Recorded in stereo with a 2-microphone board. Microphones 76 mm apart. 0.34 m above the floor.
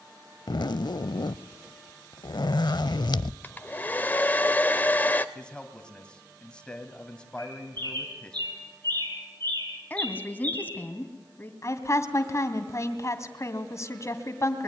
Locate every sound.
0.5 s a zipper: 70° left (ahead or behind), 0.5 m
3.4 s a hair dryer: 25° left (ahead or behind), 0.8 m
5.3 s a man speaking: 15° left (ahead or behind), 2.5 m
7.4 s a bird: 70° right (ahead or behind), 5.5 m
9.9 s a woman speaking: 25° left (ahead or behind), 2.5 m
11.6 s a woman speaking: 40° left (ahead or behind), 2 m